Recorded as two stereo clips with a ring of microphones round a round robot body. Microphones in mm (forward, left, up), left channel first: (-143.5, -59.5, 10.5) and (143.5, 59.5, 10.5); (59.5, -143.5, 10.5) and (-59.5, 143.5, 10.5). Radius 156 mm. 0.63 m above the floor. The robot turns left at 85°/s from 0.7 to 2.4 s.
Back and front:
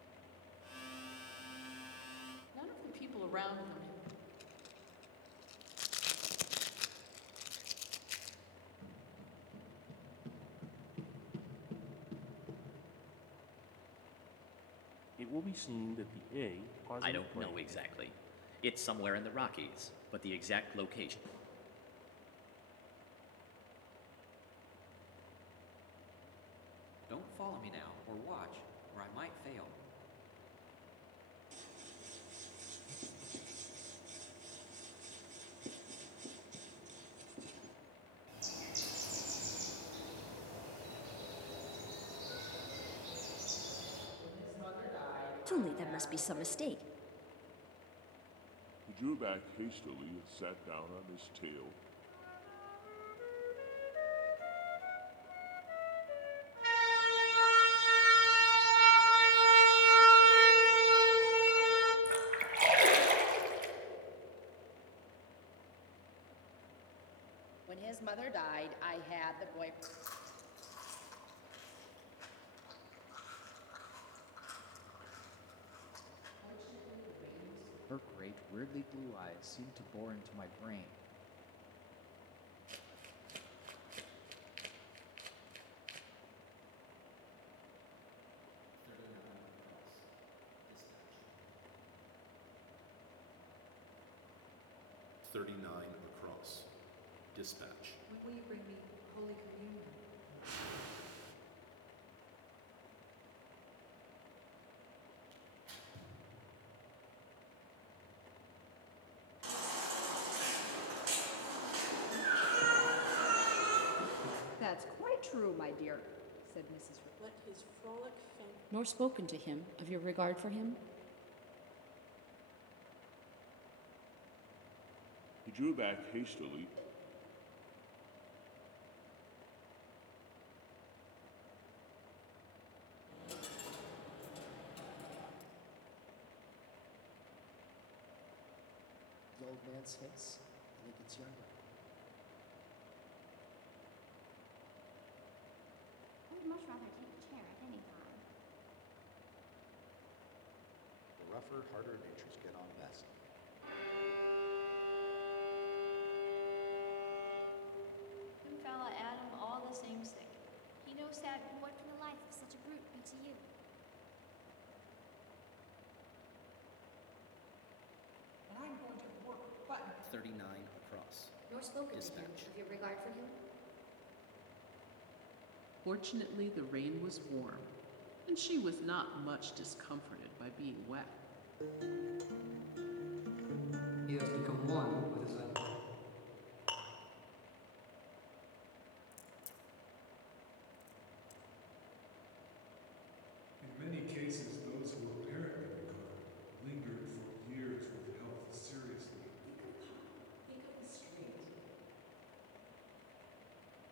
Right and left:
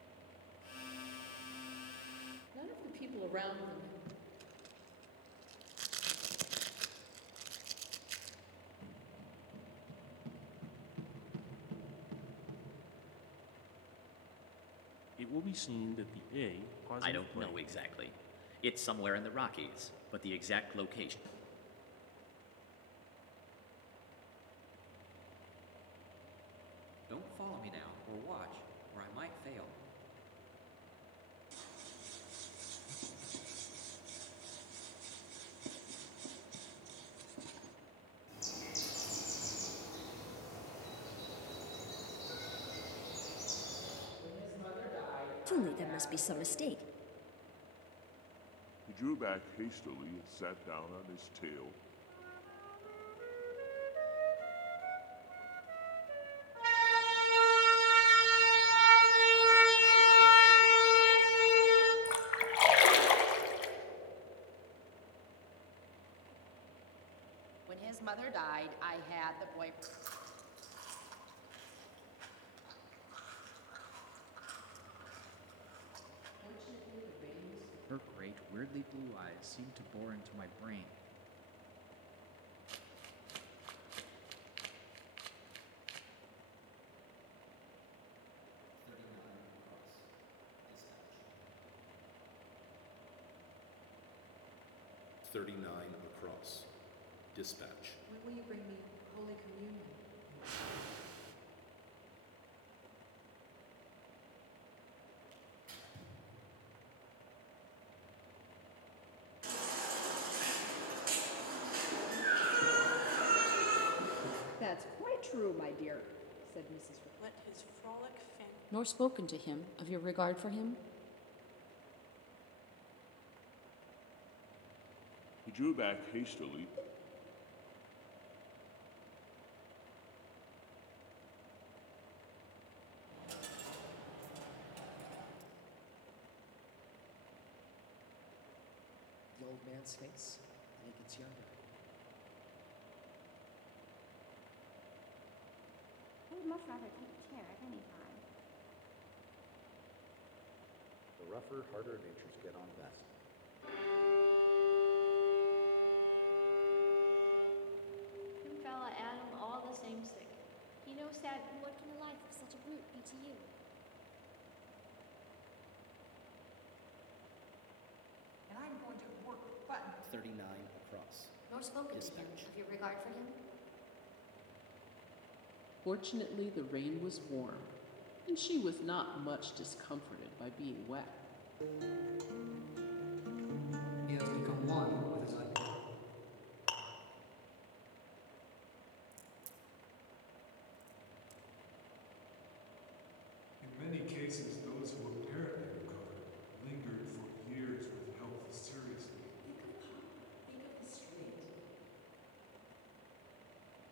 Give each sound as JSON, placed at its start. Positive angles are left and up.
{"t": 2.5, "sound": "a woman speaking", "azimuth_deg": 175, "distance_m": 2.5}
{"t": 4.1, "sound": "tape being pulled", "azimuth_deg": 160, "distance_m": 0.8}
{"t": 8.8, "sound": "footsteps", "azimuth_deg": 65, "distance_m": 4.5}
{"t": 15.2, "sound": "a man speaking", "azimuth_deg": -75, "distance_m": 0.6}
{"t": 17.0, "sound": "a man speaking", "azimuth_deg": -110, "distance_m": 0.7}
{"t": 21.2, "sound": "a snare drum", "azimuth_deg": -75, "distance_m": 5.5}
{"t": 27.1, "sound": "a man speaking", "azimuth_deg": 160, "distance_m": 1.7}
{"t": 31.5, "sound": "scissors", "azimuth_deg": 90, "distance_m": 1.2}
{"t": 38.3, "sound": "a bird", "azimuth_deg": 15, "distance_m": 6.5}
{"t": 44.2, "sound": "a woman speaking", "azimuth_deg": 0, "distance_m": 9.0}
{"t": 45.5, "sound": "a woman speaking", "azimuth_deg": -70, "distance_m": 0.5}
{"t": 48.9, "sound": "a man speaking", "azimuth_deg": -10, "distance_m": 0.5}
{"t": 52.1, "sound": "a flute", "azimuth_deg": 155, "distance_m": 1.3}
{"t": 56.5, "sound": "a siren", "azimuth_deg": 80, "distance_m": 5.5}
{"t": 62.0, "sound": "a splash", "azimuth_deg": -45, "distance_m": 2.0}
{"t": 67.7, "sound": "a woman speaking", "azimuth_deg": 140, "distance_m": 1.1}
{"t": 69.8, "sound": "chewing", "azimuth_deg": 120, "distance_m": 3.5}
{"t": 76.4, "sound": "a woman speaking", "azimuth_deg": 20, "distance_m": 4.0}
{"t": 77.9, "sound": "a man speaking", "azimuth_deg": 130, "distance_m": 0.6}
{"t": 82.7, "sound": "crumpling", "azimuth_deg": 90, "distance_m": 1.5}
{"t": 88.8, "sound": "a man speaking", "azimuth_deg": 70, "distance_m": 5.5}
{"t": 95.2, "sound": "a man speaking", "azimuth_deg": -10, "distance_m": 1.6}
{"t": 98.1, "sound": "a woman speaking", "azimuth_deg": 65, "distance_m": 1.8}
{"t": 100.3, "sound": "a whoosh", "azimuth_deg": 65, "distance_m": 1.7}
{"t": 105.3, "sound": "tearing paper", "azimuth_deg": 50, "distance_m": 6.0}
{"t": 109.4, "sound": "a baby crying", "azimuth_deg": 50, "distance_m": 5.0}
{"t": 114.6, "sound": "a woman speaking", "azimuth_deg": -130, "distance_m": 0.8}
{"t": 117.2, "sound": "a woman speaking", "azimuth_deg": -55, "distance_m": 1.7}
{"t": 118.7, "sound": "a woman speaking", "azimuth_deg": -15, "distance_m": 0.7}
{"t": 125.5, "sound": "a man speaking", "azimuth_deg": -20, "distance_m": 0.7}
{"t": 126.8, "sound": "a cowbell", "azimuth_deg": 15, "distance_m": 1.6}
{"t": 133.1, "sound": "a dropped coin", "azimuth_deg": 130, "distance_m": 3.0}
{"t": 139.3, "sound": "a man speaking", "azimuth_deg": -95, "distance_m": 1.2}
{"t": 146.3, "sound": "a woman speaking", "azimuth_deg": 15, "distance_m": 1.4}
{"t": 151.2, "sound": "a man speaking", "azimuth_deg": -165, "distance_m": 1.7}
{"t": 153.6, "sound": "a violin", "azimuth_deg": -10, "distance_m": 9.0}
{"t": 158.4, "sound": "a woman speaking", "azimuth_deg": -155, "distance_m": 2.5}
{"t": 161.5, "sound": "a woman speaking", "azimuth_deg": 40, "distance_m": 1.2}
{"t": 168.5, "sound": "a woman speaking", "azimuth_deg": 95, "distance_m": 4.5}
{"t": 170.0, "sound": "a man speaking", "azimuth_deg": 165, "distance_m": 1.2}
{"t": 171.5, "sound": "a woman speaking", "azimuth_deg": -35, "distance_m": 2.5}
{"t": 175.8, "sound": "a woman speaking", "azimuth_deg": 5, "distance_m": 0.9}
{"t": 181.6, "sound": "a guitar", "azimuth_deg": 75, "distance_m": 1.9}
{"t": 184.1, "sound": "a man speaking", "azimuth_deg": -70, "distance_m": 6.5}
{"t": 185.6, "sound": "a clink", "azimuth_deg": -60, "distance_m": 1.9}
{"t": 189.1, "sound": "a crack", "azimuth_deg": 155, "distance_m": 2.5}
{"t": 193.6, "sound": "a man speaking", "azimuth_deg": -35, "distance_m": 6.0}
{"t": 199.4, "sound": "a woman speaking", "azimuth_deg": -20, "distance_m": 9.0}